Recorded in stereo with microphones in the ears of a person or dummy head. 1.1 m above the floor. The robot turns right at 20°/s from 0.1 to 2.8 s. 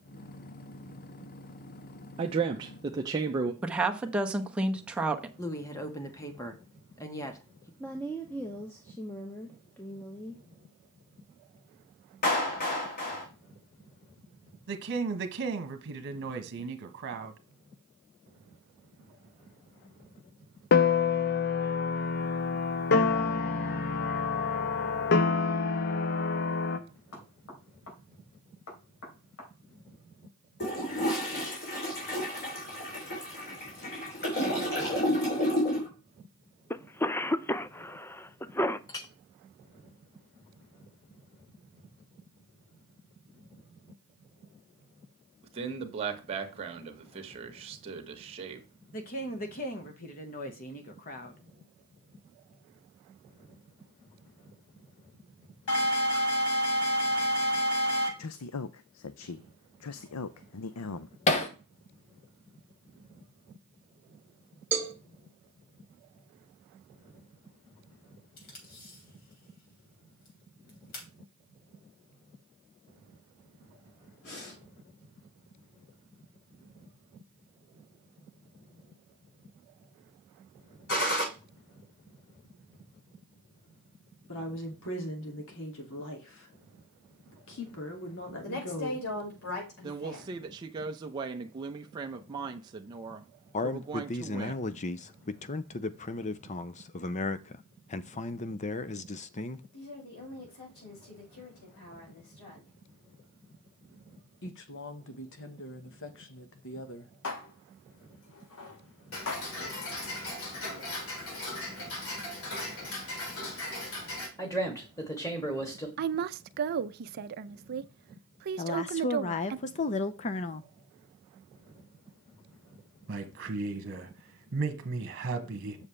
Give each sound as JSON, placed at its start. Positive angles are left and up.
{"t": 2.2, "sound": "a man speaking", "side_deg": -30, "distance_m": 0.7}
{"t": 3.6, "sound": "a woman speaking", "side_deg": -5, "distance_m": 1.0}
{"t": 5.4, "sound": "a woman speaking", "side_deg": 20, "distance_m": 1.3}
{"t": 7.8, "sound": "a woman speaking", "side_deg": 10, "distance_m": 0.9}
{"t": 12.2, "sound": "a clap", "side_deg": 40, "distance_m": 2.0}
{"t": 14.7, "sound": "a woman speaking", "side_deg": -55, "distance_m": 1.3}
{"t": 20.7, "sound": "a piano", "side_deg": 50, "distance_m": 0.7}
{"t": 27.1, "sound": "knocking", "side_deg": 75, "distance_m": 4.0}
{"t": 30.6, "sound": "a toilet flushing", "side_deg": 45, "distance_m": 3.5}
{"t": 36.7, "sound": "a cough", "side_deg": 15, "distance_m": 0.5}
{"t": 38.9, "sound": "a clink", "side_deg": 15, "distance_m": 0.9}
{"t": 45.4, "sound": "a man speaking", "side_deg": -30, "distance_m": 1.7}
{"t": 48.9, "sound": "a woman speaking", "side_deg": 45, "distance_m": 1.4}
{"t": 55.7, "sound": "an alarm", "side_deg": 70, "distance_m": 7.0}
{"t": 58.2, "sound": "a man speaking", "side_deg": 80, "distance_m": 0.5}
{"t": 61.3, "sound": "hammering", "side_deg": 35, "distance_m": 1.2}
{"t": 64.7, "sound": "a cowbell", "side_deg": -15, "distance_m": 1.8}
{"t": 68.4, "sound": "tape being pulled", "side_deg": 50, "distance_m": 3.5}
{"t": 74.2, "sound": "breathing", "side_deg": 65, "distance_m": 6.5}
{"t": 80.9, "sound": "a gunshot", "side_deg": 70, "distance_m": 7.0}
{"t": 84.3, "sound": "a woman speaking", "side_deg": 65, "distance_m": 2.5}
{"t": 88.4, "sound": "a woman speaking", "side_deg": 80, "distance_m": 5.0}
{"t": 89.8, "sound": "a woman speaking", "side_deg": -20, "distance_m": 0.6}
{"t": 93.5, "sound": "a man speaking", "side_deg": 35, "distance_m": 0.6}
{"t": 99.7, "sound": "a woman speaking", "side_deg": 65, "distance_m": 5.5}
{"t": 104.4, "sound": "a woman speaking", "side_deg": 60, "distance_m": 1.2}
{"t": 107.2, "sound": "dishes clattering", "side_deg": 65, "distance_m": 1.5}
{"t": 109.1, "sound": "ticking", "side_deg": 75, "distance_m": 3.5}
{"t": 114.4, "sound": "a man speaking", "side_deg": 15, "distance_m": 2.5}
{"t": 116.0, "sound": "a woman speaking", "side_deg": -50, "distance_m": 0.6}
{"t": 118.6, "sound": "a woman speaking", "side_deg": 35, "distance_m": 0.6}
{"t": 123.1, "sound": "a man speaking", "side_deg": -50, "distance_m": 1.4}